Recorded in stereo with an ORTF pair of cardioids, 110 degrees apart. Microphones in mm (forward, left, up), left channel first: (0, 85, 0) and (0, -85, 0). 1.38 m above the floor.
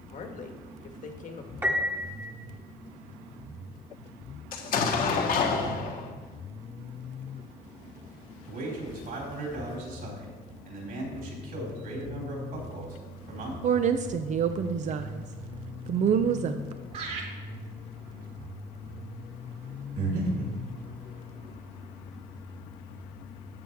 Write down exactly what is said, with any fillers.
Hardly, if they came up. The wager was five hundred dollars a side, and the man who should kill the greatest number of buffaloes from Mount. For an instant, he opened his eyes. The moon was up.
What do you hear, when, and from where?
0.1 s a woman speaking: 50° left, 1.6 m
1.6 s a piano: 15° right, 1.3 m
4.5 s an explosion: 55° left, 1.4 m
8.5 s a man speaking: 65° right, 4.5 m
13.6 s a woman speaking: 45° right, 0.5 m
16.9 s laughter: 70° right, 3.5 m
20.0 s breathing: 60° right, 4.5 m